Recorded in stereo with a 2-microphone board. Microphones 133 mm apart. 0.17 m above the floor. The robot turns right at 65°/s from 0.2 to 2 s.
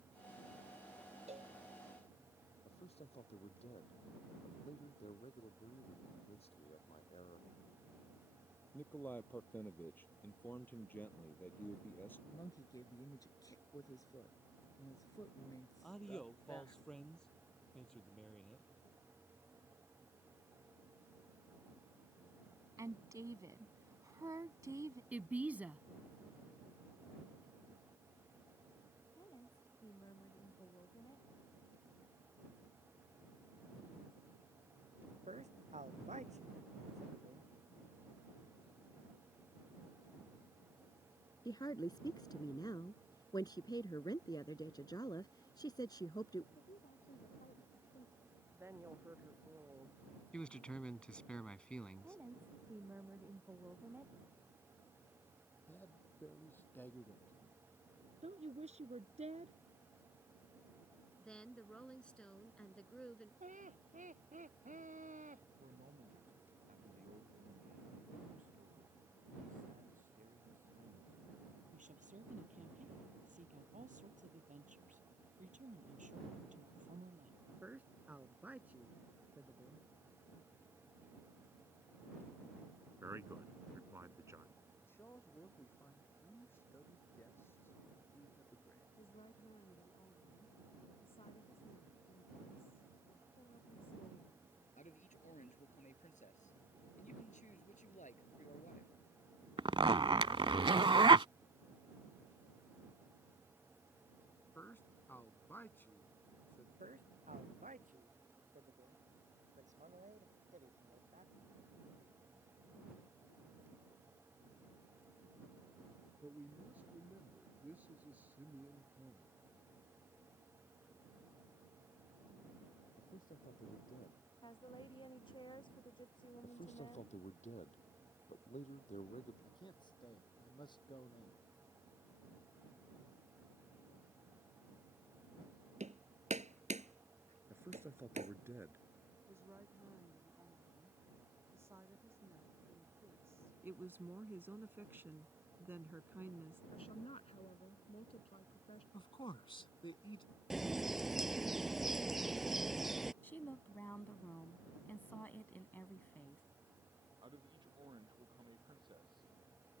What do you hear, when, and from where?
1.3 s a cowbell: 55° right (ahead or behind); by 1.5 s 40° right (ahead or behind)
2.6 s a man speaking: 50° left (ahead or behind)
8.7 s a man speaking: 15° left (ahead or behind)
12.3 s a woman speaking: 25° left (ahead or behind)
15.8 s a man speaking: 5° left (ahead or behind)
22.8 s a woman speaking: 25° right (ahead or behind)
25.1 s a woman speaking: 10° right (ahead or behind)
29.1 s a woman speaking: 30° left (ahead or behind)
35.3 s a man speaking: 60° right (ahead or behind)
41.5 s a woman speaking: 30° left (ahead or behind)
46.5 s a woman speaking: 75° left (ahead or behind)
48.5 s a woman speaking: 20° right (ahead or behind)
50.3 s a man speaking: 10° left (ahead or behind)
52.0 s a woman speaking: 15° right (ahead or behind)
55.7 s a man speaking: 15° left (ahead or behind)
58.2 s a woman speaking: 60° right (ahead or behind)
61.2 s a woman speaking: 5° left (ahead or behind)
63.4 s laughter: 70° right (ahead or behind)
65.6 s a man speaking: 75° right (ahead or behind)
71.7 s a woman speaking: 70° right (ahead or behind)
77.6 s a man speaking: 10° right (ahead or behind)
83.0 s a man speaking: 20° right (ahead or behind)
84.8 s a man speaking: 15° left (ahead or behind)
89.0 s a woman speaking: 45° left (ahead or behind)
94.8 s a man speaking: 65° left (ahead or behind)
99.6 s a zipper: 40° right (ahead or behind)
104.5 s a man speaking: 15° left (ahead or behind)
106.8 s a man speaking: 75° right (ahead or behind)
109.6 s a man speaking: 65° right (ahead or behind)
116.2 s a man speaking: 10° right (ahead or behind)
123.0 s a man speaking: 80° left
124.4 s a woman speaking: 35° left (ahead or behind)
126.4 s a man speaking: 60° left (ahead or behind)
129.4 s a man speaking: 35° left (ahead or behind)
135.8 s hammering: 60° right (ahead or behind)
137.5 s a man speaking: 20° right (ahead or behind)
139.3 s a woman speaking: 20° right (ahead or behind)
143.6 s a woman speaking: 15° right (ahead or behind)
146.7 s a woman speaking: 50° left (ahead or behind)
148.9 s a man speaking: 40° left (ahead or behind)
150.5 s a bird: 5° right (ahead or behind)
153.2 s a woman speaking: 15° left (ahead or behind)
157.2 s a man speaking: 35° right (ahead or behind)